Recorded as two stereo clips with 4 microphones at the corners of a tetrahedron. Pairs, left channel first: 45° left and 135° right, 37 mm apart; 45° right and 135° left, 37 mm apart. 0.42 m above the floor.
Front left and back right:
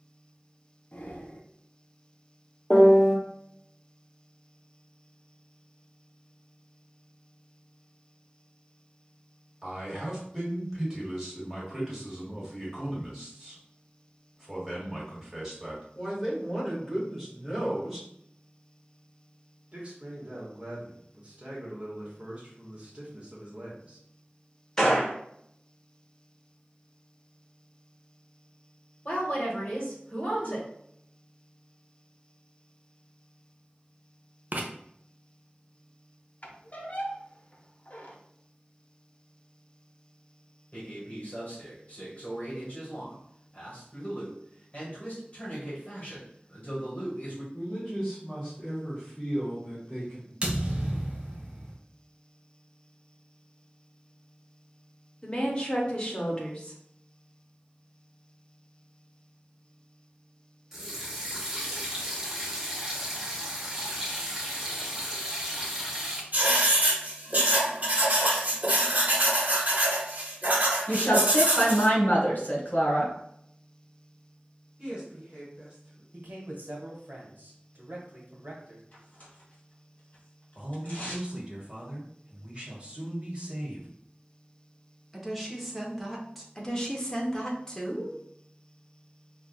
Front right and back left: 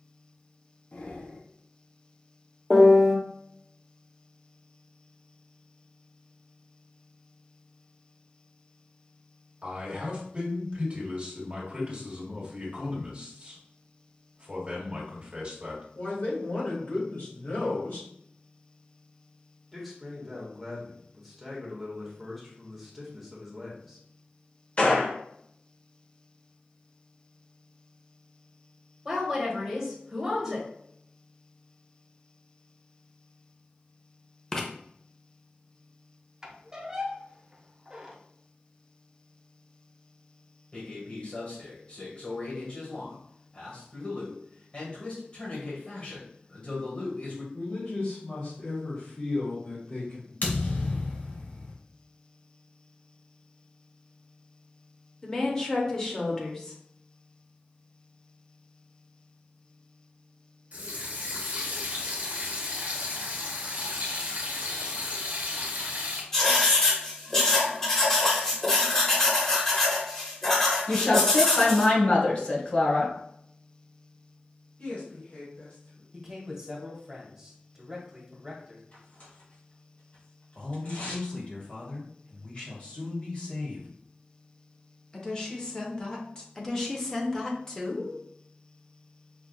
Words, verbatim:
I have been pitiless in my criticism of the economists. For them, I confess that... Why, they wanted goodness knows. Dick sprang down gladly, but staggered a little at first from the stiffness of his legs. Well, whatever it is, who owns it? Take a piece of stick, six or eight inches long, pass through the loop, and twist tourniquet fashion until the loop is... Re Religious must ever feel that they can... The man shrugged his shoulders. You shall sit by my mother, said Clara. He has behaved best. He came with several friends, directly from Rector. Follow me closely, dear father, and we shall soon be saved. And does she send that? And does she send that too?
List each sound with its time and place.
0.9 s breathing: straight ahead, 0.7 m
2.7 s a piano: 40° left, 0.8 m
9.6 s a man speaking: 160° left, 1.4 m
15.9 s a man speaking: 45° right, 1.9 m
19.7 s a man speaking: 130° right, 1.3 m
24.8 s a gunshot: 20° right, 1.0 m
29.1 s a woman speaking: 60° left, 1.2 m
34.5 s writing: 110° right, 0.6 m
36.4 s a squeak: 75° left, 0.7 m
40.7 s a man speaking: 5° left, 1.6 m
47.5 s a man speaking: 35° right, 2 m
50.4 s a thud: 75° right, 1.2 m
55.2 s a woman speaking: 15° left, 0.9 m
60.7 s a running tap: 150° left, 0.9 m
66.3 s writing: 115° right, 1.1 m
70.9 s a woman speaking: 10° left, 1.8 m
74.8 s a woman speaking: 70° right, 1.7 m
76.1 s a man speaking: 155° right, 1.5 m
78.9 s tearing paper: straight ahead, 2 m
80.5 s a man speaking: 85° right, 1.4 m
85.1 s a woman speaking: 45° right, 0.8 m
86.5 s a woman speaking: 5° left, 0.8 m